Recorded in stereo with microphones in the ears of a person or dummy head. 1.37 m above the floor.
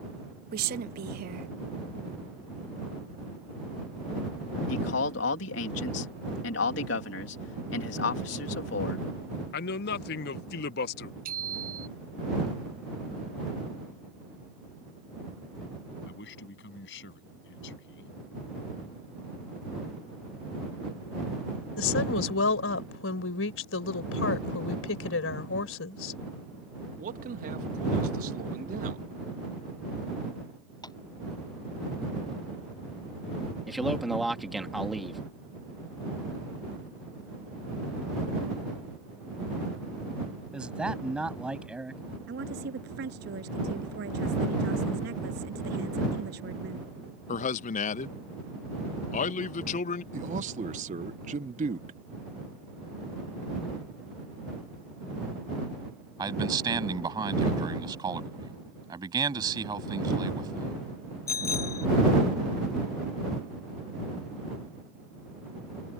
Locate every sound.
0.5 s a woman speaking: 50° right (ahead or behind)
4.7 s a man speaking: 65° left (ahead or behind)
9.5 s a man speaking: 60° left (ahead or behind)
11.2 s a bicycle bell: 50° right (ahead or behind)
16.1 s a man speaking: 75° left (ahead or behind)
21.8 s a woman speaking: 90° left
27.0 s a man speaking: 55° right (ahead or behind)
30.8 s tapping: 20° left (ahead or behind)
33.7 s a man speaking: centre (ahead or behind)
40.5 s a man speaking: 5° right (ahead or behind)
42.3 s a woman speaking: 65° right (ahead or behind)
47.3 s a man speaking: 50° left (ahead or behind)
50.1 s a man speaking: 35° right (ahead or behind)
56.2 s a man speaking: 20° right (ahead or behind)
61.3 s a bicycle bell: 50° left (ahead or behind)